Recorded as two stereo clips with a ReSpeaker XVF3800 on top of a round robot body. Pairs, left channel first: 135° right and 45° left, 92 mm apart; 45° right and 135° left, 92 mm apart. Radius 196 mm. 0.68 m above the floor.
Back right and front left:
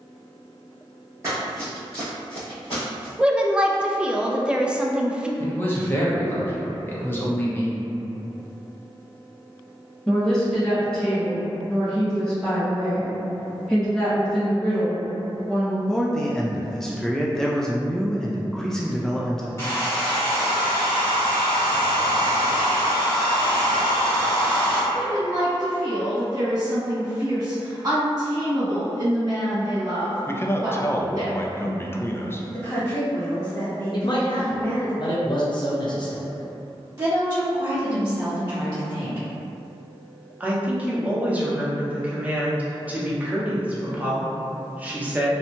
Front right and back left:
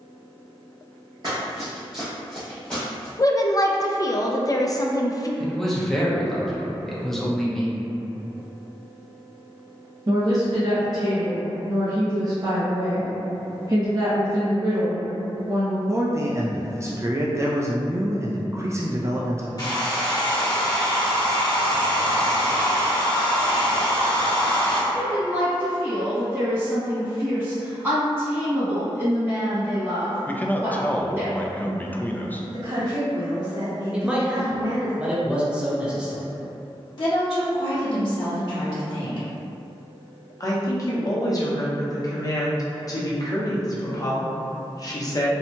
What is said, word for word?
Women like to feel that there is something f- It was very lucky it was only me. Nor lisped at the table, nor heedless by the way, hinted at within the riddle, one will... Toward the end of this period, there was a new and increasing development of... Women like to feel that there is something fierce, untamable in the man they love. We cannot well, tell what there. might come between us. The contrary was that if it might have man... But it wasn't so necessary. Then Ojo quieted himself and tried to think. I think you always remembered the command to be courteous, Papa, she said.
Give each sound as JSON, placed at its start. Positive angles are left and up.
{"t": 1.2, "sound": "running footsteps", "azimuth_deg": 95, "distance_m": 0.6}
{"t": 3.2, "sound": "a woman speaking", "azimuth_deg": -30, "distance_m": 0.5}
{"t": 5.4, "sound": "a man speaking", "azimuth_deg": -125, "distance_m": 0.9}
{"t": 10.1, "sound": "a woman speaking", "azimuth_deg": 150, "distance_m": 0.9}
{"t": 15.9, "sound": "a man speaking", "azimuth_deg": 145, "distance_m": 0.5}
{"t": 19.6, "sound": "a hair dryer", "azimuth_deg": -80, "distance_m": 1.4}
{"t": 24.9, "sound": "a woman speaking", "azimuth_deg": 80, "distance_m": 1.4}
{"t": 30.3, "sound": "a man speaking", "azimuth_deg": -100, "distance_m": 0.5}
{"t": 32.5, "sound": "a woman speaking", "azimuth_deg": 170, "distance_m": 1.8}
{"t": 33.9, "sound": "a man speaking", "azimuth_deg": -150, "distance_m": 1.0}
{"t": 37.0, "sound": "a woman speaking", "azimuth_deg": -5, "distance_m": 0.9}
{"t": 40.4, "sound": "a woman speaking", "azimuth_deg": -20, "distance_m": 0.9}